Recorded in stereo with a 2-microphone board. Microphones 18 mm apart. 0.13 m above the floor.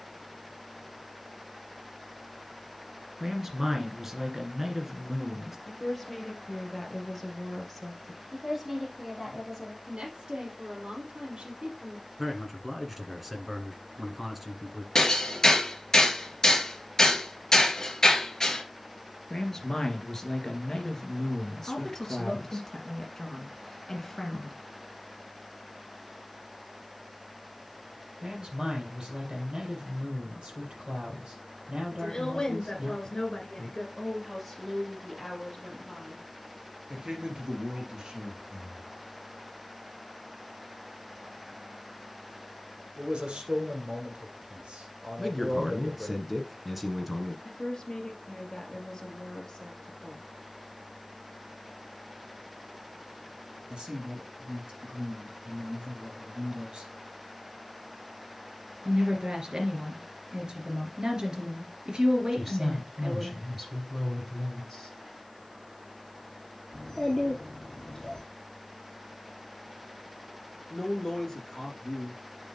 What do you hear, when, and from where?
3.2 s a man speaking: 15° right (ahead or behind), 1.5 m
5.7 s a woman speaking: 5° left (ahead or behind), 2.5 m
8.3 s a woman speaking: 15° right (ahead or behind), 4 m
9.9 s a woman speaking: 55° right (ahead or behind), 4 m
12.2 s a man speaking: 5° right (ahead or behind), 1.5 m
14.9 s hammering: 30° left (ahead or behind), 2.5 m
19.3 s a man speaking: 25° left (ahead or behind), 2 m
21.7 s a woman speaking: 20° left (ahead or behind), 1.6 m
28.2 s a man speaking: 55° right (ahead or behind), 4.5 m
31.9 s a woman speaking: 45° left (ahead or behind), 1.8 m
34.0 s a woman speaking: centre (ahead or behind), 3.5 m
36.9 s a man speaking: 50° right (ahead or behind), 2.5 m
43.0 s a man speaking: 65° right (ahead or behind), 2.5 m
45.2 s a man speaking: 5° right (ahead or behind), 1.1 m
47.5 s a woman speaking: 30° left (ahead or behind), 3 m
53.7 s a man speaking: 60° right (ahead or behind), 4 m
58.9 s a woman speaking: 45° right (ahead or behind), 2 m
62.3 s a woman speaking: 5° right (ahead or behind), 4 m
66.7 s a child speaking: 35° left (ahead or behind), 3 m
70.7 s a man speaking: 25° left (ahead or behind), 3 m